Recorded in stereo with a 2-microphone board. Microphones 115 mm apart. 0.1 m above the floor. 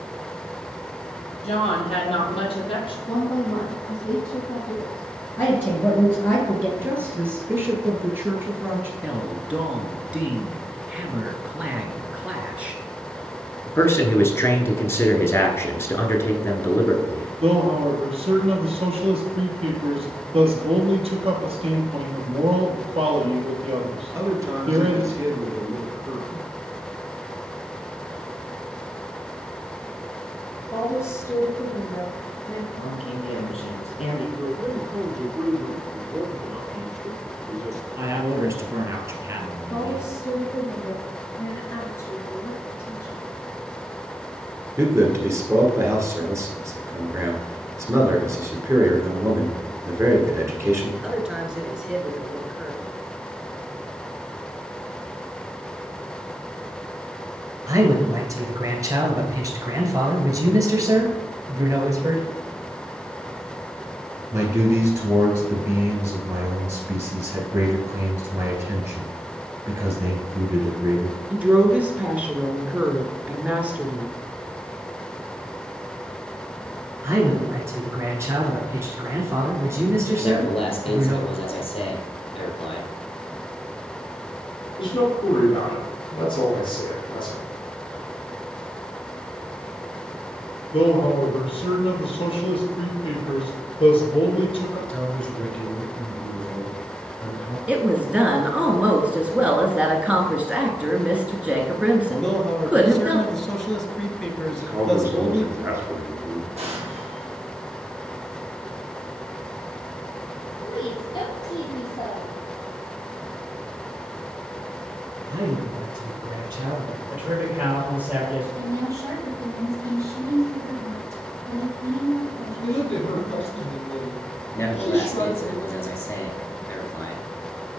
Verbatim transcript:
John had not much affection. Not by much, because they took up it. I had ten brothers. I could get justice. Bishop of the Church of Roch. Bell, dong, ding, hammer, clang, clash. A person who is trained to consider his actions, to undertake them deliberately. Though, however, certain of the socialist free papers thus boldly took up a standpoint of moral equality with the others. Other times there it is hid with a little curtain. Always stood at the window. Andy, the British codes agree with the work and I have orders to burn out your cabin. Always stood at the window in an attitude of attention. Knew them to be spoiled by house servants, said Colonel Graham. His mother is a superior young woman with a very good education. Other times it is hid with a little curtain. I wouldn't like to be the grandchild of a pinched grandfather, would you, Mister Sir? Bruno whispered. My duties towards the beings of my own species had greater claims to my attention, because they included a greater. He drove his passion on the curb and mastered it. I wouldn't like to be the grandchild of a pinched grandfather, would you, Mister Sir? Nevertheless, Ansel was as I say, I replied. There's no worry about it. That's all I say at present. Though, however, certain of the socialist free papers thus boldly took up television regularly. It was done almost as well as that accomplished actor, Mister Jacob Rimson. Though, however, could have certain of the socialist free papers thus boldly. Please don't tease me so. I would like to be a grandchild. A terrific cow on the Saturdays. And now sharper feelings came shooting through her heart. And with animal pleasure. You looked at her questioningly. Nevertheless, Ansel was as I say, I replied.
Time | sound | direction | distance
1.4 | a woman speaking | 65° left (ahead or behind) | 3.5 m
3.1 | a woman speaking | 25° left (ahead or behind) | 2.5 m
5.4 | a woman speaking | 20° left (ahead or behind) | 2 m
6.8 | a woman speaking | 20° right (ahead or behind) | 2.0 m
9.0 | a man speaking | 10° right (ahead or behind) | 1.2 m
13.7 | a man speaking | 20° left (ahead or behind) | 1.1 m
17.4 | a man speaking | 60° right (ahead or behind) | 2 m
24.1 | a man speaking | 30° right (ahead or behind) | 1.5 m
30.7 | a woman speaking | 25° left (ahead or behind) | 1.3 m
32.7 | a man speaking | 65° left (ahead or behind) | 3 m
34.4 | a man speaking | 30° right (ahead or behind) | 1.3 m
38.0 | a man speaking | 30° right (ahead or behind) | 1.6 m
39.7 | a woman speaking | 25° left (ahead or behind) | 1.6 m
44.8 | a man speaking | 25° right (ahead or behind) | 1.6 m
51.0 | a man speaking | 10° right (ahead or behind) | 1.2 m
57.7 | a man speaking | 30° right (ahead or behind) | 1.5 m
64.3 | a man speaking | 30° right (ahead or behind) | 2 m
71.3 | a woman speaking | 15° right (ahead or behind) | 1.2 m
77.0 | a man speaking | 25° right (ahead or behind) | 1.7 m
80.2 | a man speaking | 55° left (ahead or behind) | 2 m
84.8 | a man speaking | 40° left (ahead or behind) | 2.5 m
90.7 | a man speaking | 50° left (ahead or behind) | 3.5 m
94.9 | a man speaking | 10° left (ahead or behind) | 1.4 m
97.7 | a woman speaking | 10° right (ahead or behind) | 1.2 m
102.2 | a man speaking | 5° left (ahead or behind) | 1.3 m
104.5 | a man speaking | 20° right (ahead or behind) | 1.5 m
106.6 | an explosion | 65° right (ahead or behind) | 2.5 m
110.6 | a woman speaking | 40° left (ahead or behind) | 2 m
115.3 | a man speaking | 45° right (ahead or behind) | 2.5 m
117.1 | a man speaking | 15° right (ahead or behind) | 2 m
118.6 | a woman speaking | 30° right (ahead or behind) | 2.5 m
122.6 | a woman speaking | 65° left (ahead or behind) | 3.5 m
124.5 | a man speaking | 20° left (ahead or behind) | 1.7 m